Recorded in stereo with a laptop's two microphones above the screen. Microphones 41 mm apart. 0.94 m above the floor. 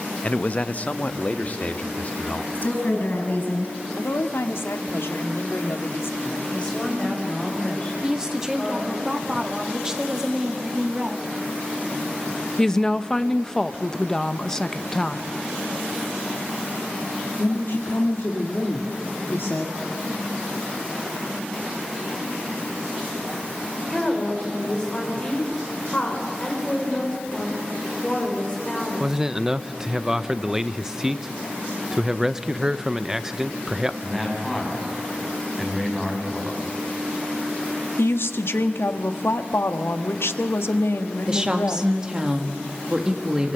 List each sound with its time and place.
0.2 s a man speaking: 35° left (ahead or behind), 0.8 m
2.5 s a woman speaking: 50° left (ahead or behind), 7.5 m
4.0 s a woman speaking: 75° left (ahead or behind), 1.8 m
6.5 s a woman speaking: 30° left (ahead or behind), 5.5 m
8.0 s a woman speaking: 15° right (ahead or behind), 1.7 m
12.6 s a woman speaking: 15° left (ahead or behind), 0.7 m
17.4 s a woman speaking: 70° left (ahead or behind), 2.5 m
23.9 s a woman speaking: 25° left (ahead or behind), 4.5 m
29.0 s a man speaking: 15° right (ahead or behind), 0.7 m
34.0 s a man speaking: centre (ahead or behind), 5.5 m
38.0 s a woman speaking: 75° left (ahead or behind), 1.3 m
41.3 s a woman speaking: 20° right (ahead or behind), 1.6 m